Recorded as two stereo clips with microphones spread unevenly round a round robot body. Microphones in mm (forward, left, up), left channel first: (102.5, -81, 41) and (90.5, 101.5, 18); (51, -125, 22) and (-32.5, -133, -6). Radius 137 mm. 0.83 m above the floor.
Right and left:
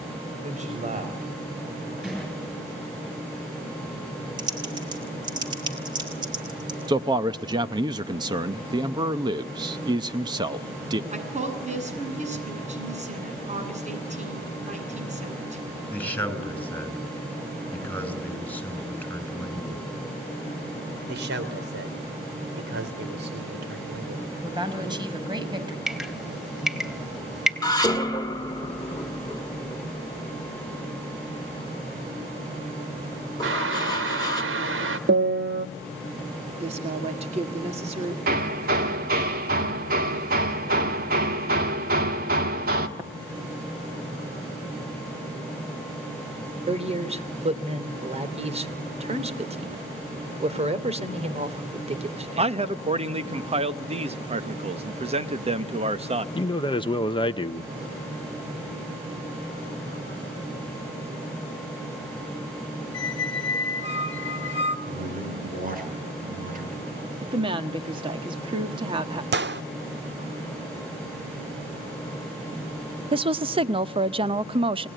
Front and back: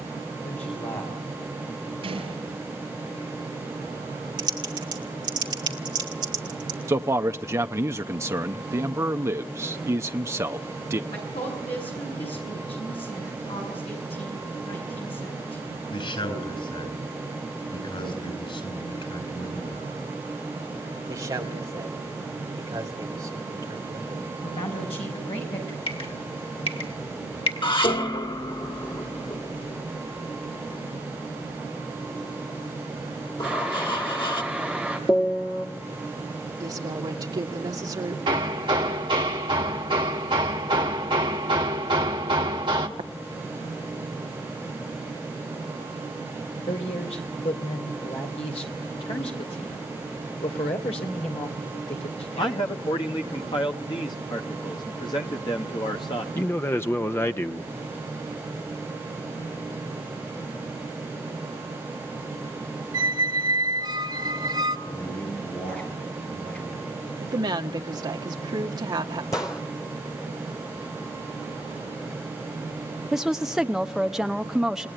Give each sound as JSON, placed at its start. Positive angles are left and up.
{"t": 0.4, "sound": "a man speaking", "azimuth_deg": 45, "distance_m": 5.5}
{"t": 2.0, "sound": "a gunshot", "azimuth_deg": 180, "distance_m": 8.0}
{"t": 4.4, "sound": "typing on a keyboard", "azimuth_deg": 160, "distance_m": 1.8}
{"t": 6.9, "sound": "a man speaking", "azimuth_deg": 155, "distance_m": 0.5}
{"t": 11.1, "sound": "a woman speaking", "azimuth_deg": 45, "distance_m": 9.0}
{"t": 15.9, "sound": "a man speaking", "azimuth_deg": -5, "distance_m": 8.0}
{"t": 21.1, "sound": "a man speaking", "azimuth_deg": 130, "distance_m": 3.5}
{"t": 24.4, "sound": "a woman speaking", "azimuth_deg": 30, "distance_m": 6.0}
{"t": 25.9, "sound": "dripping", "azimuth_deg": 5, "distance_m": 3.0}
{"t": 27.6, "sound": "dishes clattering", "azimuth_deg": -15, "distance_m": 2.0}
{"t": 33.4, "sound": "boiling", "azimuth_deg": 95, "distance_m": 2.0}
{"t": 35.1, "sound": "a piano", "azimuth_deg": 80, "distance_m": 1.2}
{"t": 36.6, "sound": "a woman speaking", "azimuth_deg": 150, "distance_m": 2.5}
{"t": 38.3, "sound": "hammering", "azimuth_deg": 145, "distance_m": 1.3}
{"t": 43.0, "sound": "tapping", "azimuth_deg": 175, "distance_m": 1.1}
{"t": 46.7, "sound": "a man speaking", "azimuth_deg": 40, "distance_m": 3.0}
{"t": 52.4, "sound": "a man speaking", "azimuth_deg": 55, "distance_m": 1.3}
{"t": 56.4, "sound": "a man speaking", "azimuth_deg": -60, "distance_m": 0.7}
{"t": 62.9, "sound": "a squeak", "azimuth_deg": -130, "distance_m": 1.0}
{"t": 64.9, "sound": "a man speaking", "azimuth_deg": 55, "distance_m": 10.0}
{"t": 67.2, "sound": "a woman speaking", "azimuth_deg": 160, "distance_m": 1.4}
{"t": 69.3, "sound": "a gunshot", "azimuth_deg": 65, "distance_m": 0.8}
{"t": 73.1, "sound": "a woman speaking", "azimuth_deg": 125, "distance_m": 0.6}